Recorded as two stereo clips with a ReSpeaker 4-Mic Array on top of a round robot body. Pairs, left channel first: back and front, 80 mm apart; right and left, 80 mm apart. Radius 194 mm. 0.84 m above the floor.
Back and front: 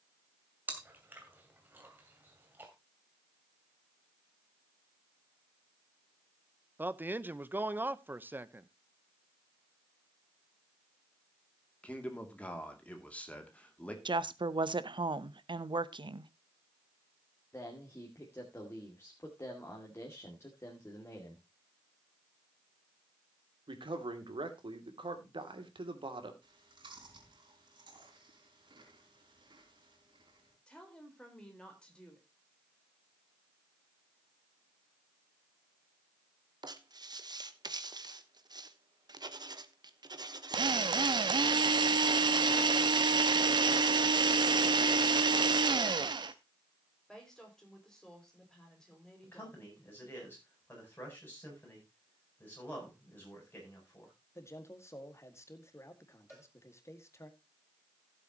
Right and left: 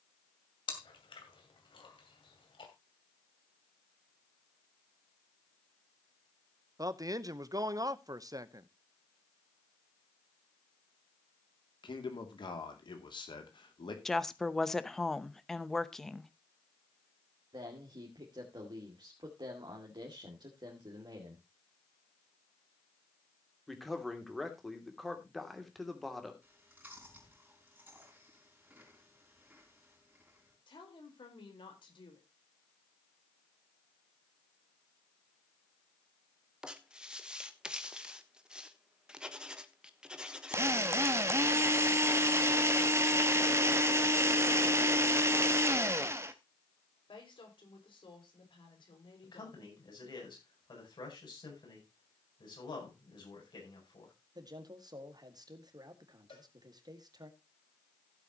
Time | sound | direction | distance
0.7 | chewing | 70° right | 2.5 m
6.8 | a man speaking | 60° left | 1.1 m
11.8 | a man speaking | 105° right | 2.5 m
14.1 | a woman speaking | 5° right | 1.0 m
17.5 | a man speaking | 120° left | 2.5 m
23.7 | a man speaking | straight ahead | 2.5 m
26.4 | chewing | 20° left | 4.5 m
30.7 | a woman speaking | 100° right | 4.5 m
36.6 | writing | 15° left | 1.4 m
40.5 | a drill | 30° left | 0.6 m
47.1 | a woman speaking | 95° right | 5.5 m
49.2 | a man speaking | 115° right | 8.5 m
54.4 | a man speaking | 125° left | 2 m
56.3 | a cowbell | 90° right | 5 m